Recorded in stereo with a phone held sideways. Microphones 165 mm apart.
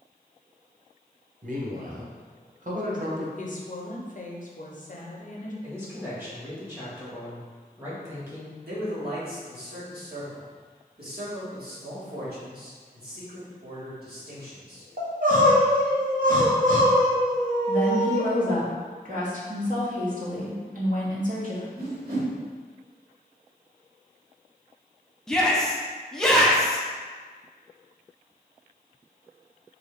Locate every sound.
1.4 s a man speaking: 55° right (ahead or behind), 0.7 m
3.4 s a woman speaking: 50° left (ahead or behind), 0.6 m
5.6 s a man speaking: 15° right (ahead or behind), 1.3 m
8.6 s a man speaking: 70° right (ahead or behind), 1.4 m
15.0 s crying: 55° right (ahead or behind), 0.8 m
17.7 s a woman speaking: 55° right (ahead or behind), 1.0 m
21.8 s a whoosh: 70° right (ahead or behind), 1.5 m
25.3 s a shout: 5° left (ahead or behind), 0.6 m